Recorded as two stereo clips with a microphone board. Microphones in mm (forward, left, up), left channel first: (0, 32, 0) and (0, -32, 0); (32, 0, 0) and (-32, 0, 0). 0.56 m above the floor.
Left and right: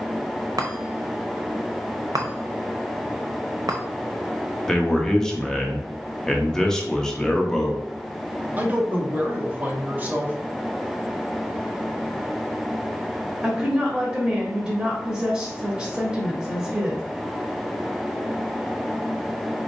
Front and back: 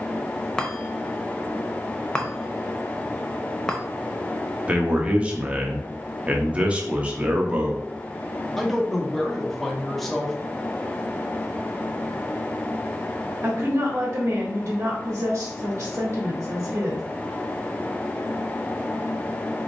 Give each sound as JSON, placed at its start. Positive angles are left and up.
{"t": 0.6, "sound": "a chime", "azimuth_deg": -75, "distance_m": 0.7}
{"t": 4.7, "sound": "a man speaking", "azimuth_deg": 155, "distance_m": 0.7}
{"t": 8.6, "sound": "a woman speaking", "azimuth_deg": -85, "distance_m": 0.7}
{"t": 13.4, "sound": "a woman speaking", "azimuth_deg": -155, "distance_m": 1.2}